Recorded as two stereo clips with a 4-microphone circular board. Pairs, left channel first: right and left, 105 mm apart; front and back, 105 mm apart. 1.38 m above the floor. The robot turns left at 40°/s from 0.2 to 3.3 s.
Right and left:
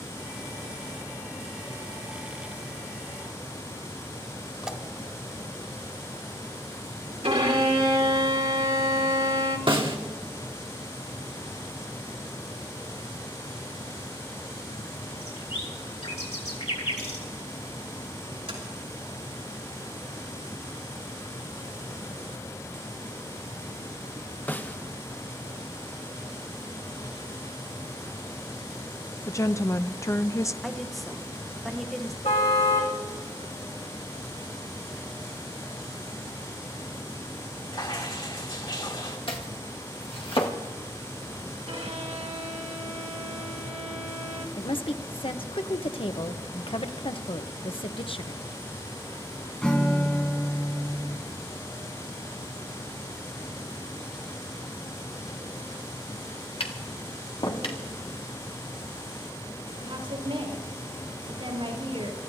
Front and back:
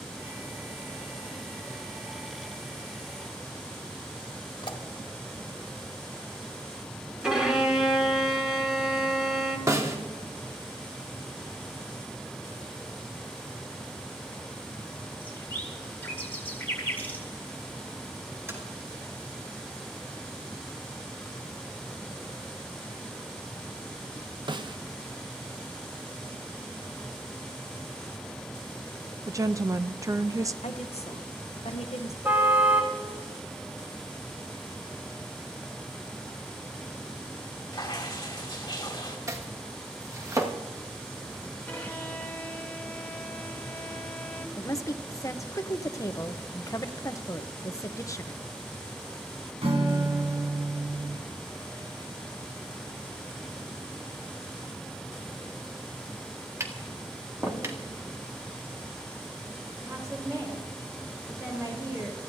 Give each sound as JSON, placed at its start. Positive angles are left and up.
{"t": 4.6, "sound": "a pop", "azimuth_deg": 10, "distance_m": 1.8}
{"t": 7.2, "sound": "a violin", "azimuth_deg": 95, "distance_m": 2.0}
{"t": 9.7, "sound": "a snare drum", "azimuth_deg": 120, "distance_m": 1.8}
{"t": 15.2, "sound": "a bird", "azimuth_deg": -70, "distance_m": 4.0}
{"t": 18.5, "sound": "tapping", "azimuth_deg": 115, "distance_m": 4.5}
{"t": 24.5, "sound": "a snare drum", "azimuth_deg": -160, "distance_m": 0.6}
{"t": 29.3, "sound": "a woman speaking", "azimuth_deg": -135, "distance_m": 0.5}
{"t": 30.6, "sound": "a woman speaking", "azimuth_deg": 0, "distance_m": 0.9}
{"t": 32.2, "sound": "a car horn", "azimuth_deg": -105, "distance_m": 3.5}
{"t": 37.7, "sound": "dripping", "azimuth_deg": -50, "distance_m": 3.0}
{"t": 39.3, "sound": "chopping", "azimuth_deg": -120, "distance_m": 1.9}
{"t": 41.7, "sound": "a violin", "azimuth_deg": 70, "distance_m": 1.4}
{"t": 44.6, "sound": "a woman speaking", "azimuth_deg": -60, "distance_m": 0.9}
{"t": 49.6, "sound": "a guitar", "azimuth_deg": -170, "distance_m": 2.5}
{"t": 56.6, "sound": "tapping", "azimuth_deg": -120, "distance_m": 1.9}
{"t": 59.8, "sound": "a woman speaking", "azimuth_deg": 120, "distance_m": 5.0}